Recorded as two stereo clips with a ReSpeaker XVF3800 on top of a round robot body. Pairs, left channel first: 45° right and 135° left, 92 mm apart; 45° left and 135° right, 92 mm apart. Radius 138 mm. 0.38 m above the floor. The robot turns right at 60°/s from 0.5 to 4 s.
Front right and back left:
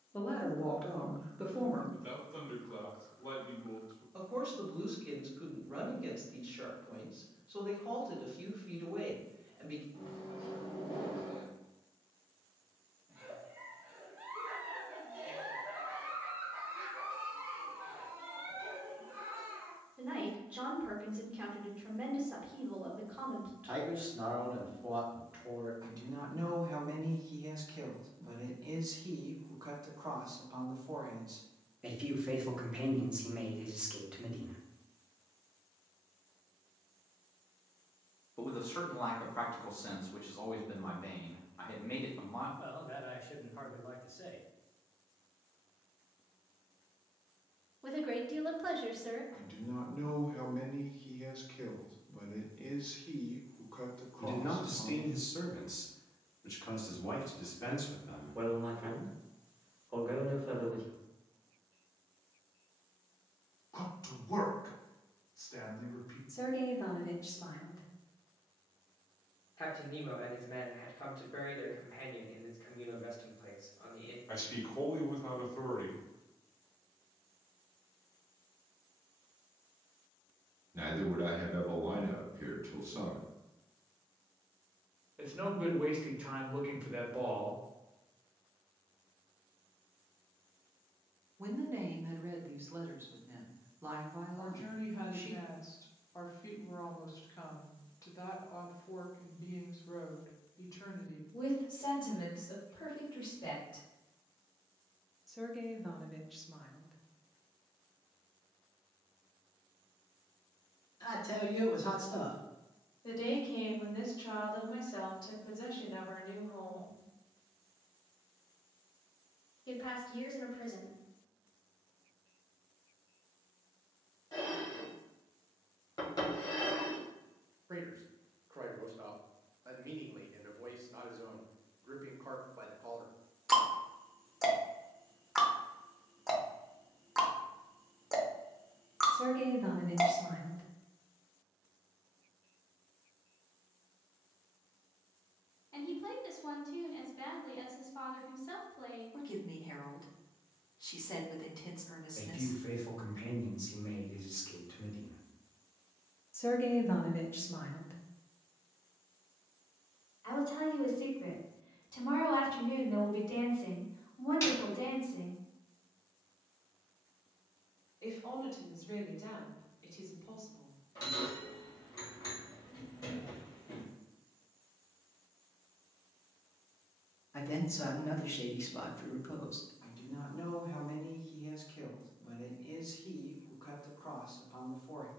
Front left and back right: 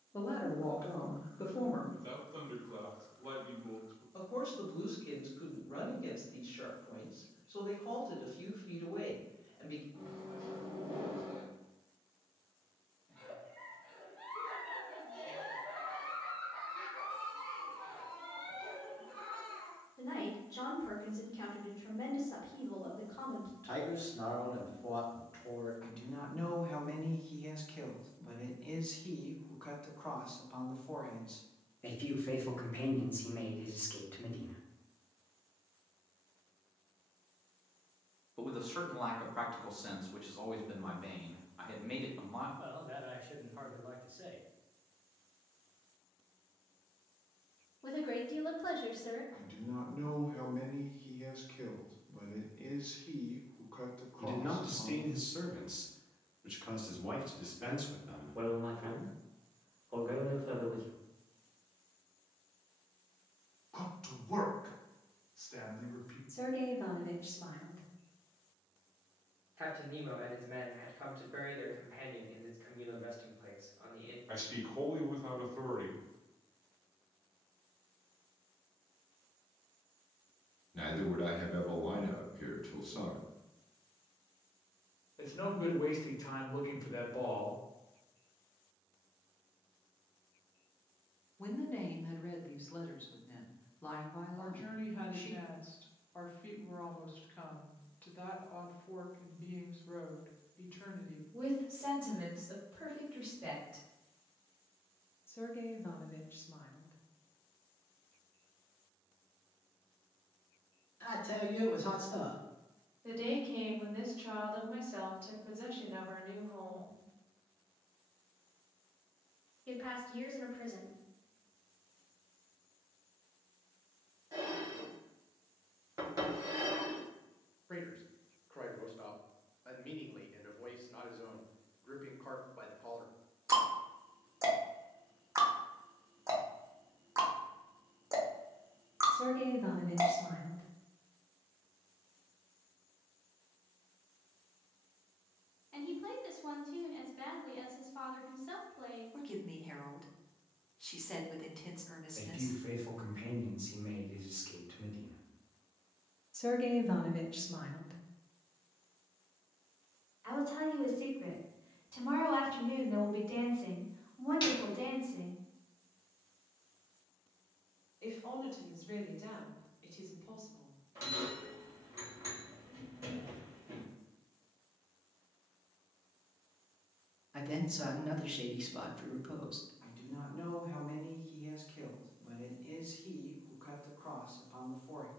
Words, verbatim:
The latter walked on, the former. Without thunderclouds, lightning bolts. Of course, the Blueskins couldn't run against these sharp points, so they halted a few feet away and began. Tonight, John Perkins encountered a tremendous upheaval of the common. Tigers snarled and fought and tore. I do not know how many he has killed, but it is he who cut the cross upon the foreheads. A few faithful companions he made his escape to Medina. But with a certain lack of practical sense, which has always been my bane, I had made it a mile. Well, that I shouldn't hardly like to say. With a great deal of pleasure, sir. I do not know how many he has killed, but it is he who cut the cross. He did not disdain his servants, which caused his wife to dispense with them. Well, my friend, I'll go no further with you. Got to work, Stanley repeated. Sergei Ivanovich smiled. Captain Nemo and his men had come to bury their companion in this communal resting place on the in. I speak wholly without authority. Neither would I have Evelina up here till summer. It's no good wasting time looking for that ball. When the Dane had read these letters within, line by line, our journey had she... advanced. Our feet were almost come to that odd fork in being's road, eternity. With sentiments of perfect respect, Sergei Ivanovich smiled. I tell you, it was hot stuff. The day came when this child of myself took possession of our new home. He had passed years in a prison. Traitors, cried Rostov, unmeaningly in a voice not his own, gripping Karp by the collar. Sergei Ivanovich smiled. And he played this one tune as badly as his father himself played. Forgive me, Harold, she said with intense earnestness. A few faithful companions he made his escape to Medina. Sergei Ivanovich smiled. I will tell you a secret. Tomorrow afternoon there will be dancing, wonderful dancing. If Ollerton is really damp, it is impossible. I then sought another shady spot for repose. I do not know how many he has killed, but it is he who cut the cross upon the forehead.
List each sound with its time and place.
0.1 s a woman speaking: 15° left, 0.9 m; by 1.8 s 90° left, 0.9 m
1.9 s a man speaking: 170° right, 1.8 m; by 4.0 s 40° right, 1.8 m
4.1 s a woman speaking: 75° left, 1.3 m
9.9 s a microwave: 70° right, 1.7 m
13.1 s a giggle: 105° left, 1.1 m
20.0 s a woman speaking: 65° left, 1.2 m
23.6 s a man speaking: 75° left, 1.6 m
25.8 s a man speaking: 120° left, 1.0 m
31.8 s a man speaking: 70° left, 1.0 m
38.4 s a man speaking: 55° right, 0.8 m
42.6 s a man speaking: 80° right, 1.0 m
47.8 s a woman speaking: 50° left, 1.0 m
49.3 s a man speaking: straight ahead, 1.2 m
54.2 s a man speaking: 60° right, 1.4 m
58.4 s a man speaking: straight behind, 1.2 m
63.7 s a man speaking: 35° right, 1.5 m
66.3 s a woman speaking: 10° right, 1.0 m
69.6 s a man speaking: 80° right, 1.1 m
74.3 s a man speaking: 85° right, 1.6 m
80.7 s a man speaking: 135° left, 1.4 m
85.2 s a man speaking: 65° left, 1.2 m
91.4 s a woman speaking: 95° left, 0.9 m
94.4 s a woman speaking: 20° right, 1.0 m
101.3 s a woman speaking: 60° right, 1.6 m
105.3 s a woman speaking: 45° left, 0.8 m
111.0 s a man speaking: 20° right, 1.9 m
113.0 s a woman speaking: 70° right, 1.8 m
119.7 s a woman speaking: 30° right, 1.2 m
124.3 s dishes clattering: 80° right, 1.4 m
127.7 s a man speaking: 115° left, 0.9 m
133.5 s ticking: 135° right, 0.9 m
139.1 s a woman speaking: 75° left, 1.2 m
145.7 s a woman speaking: 30° right, 1.6 m
149.1 s a woman speaking: 40° right, 1.0 m
152.2 s a man speaking: 70° right, 1.7 m
156.3 s a woman speaking: 30° right, 0.8 m
160.2 s a woman speaking: 70° right, 1.9 m
164.4 s a snare drum: 15° left, 1.0 m
168.0 s a woman speaking: 15° right, 1.7 m
170.9 s a bell: 80° right, 1.4 m
177.3 s a man speaking: 60° right, 0.9 m
179.8 s a man speaking: 25° right, 1.1 m